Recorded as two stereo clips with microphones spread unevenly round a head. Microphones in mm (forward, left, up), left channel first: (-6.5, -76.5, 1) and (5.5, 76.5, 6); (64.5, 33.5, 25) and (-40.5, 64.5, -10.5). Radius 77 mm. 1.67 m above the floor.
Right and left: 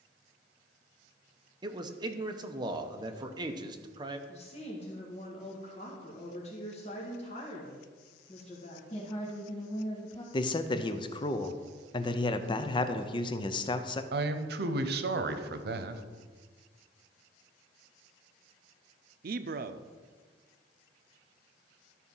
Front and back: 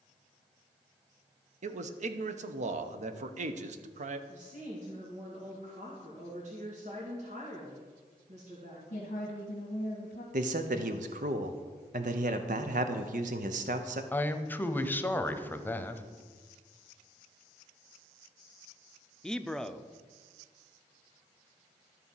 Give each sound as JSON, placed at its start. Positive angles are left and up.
{"t": 1.6, "sound": "a man speaking", "azimuth_deg": 145, "distance_m": 0.8}
{"t": 4.3, "sound": "a woman speaking", "azimuth_deg": -145, "distance_m": 1.7}
{"t": 8.9, "sound": "a woman speaking", "azimuth_deg": -35, "distance_m": 1.4}
{"t": 10.3, "sound": "a man speaking", "azimuth_deg": -155, "distance_m": 0.6}
{"t": 14.1, "sound": "a man speaking", "azimuth_deg": 60, "distance_m": 0.8}
{"t": 19.2, "sound": "a man speaking", "azimuth_deg": 60, "distance_m": 0.5}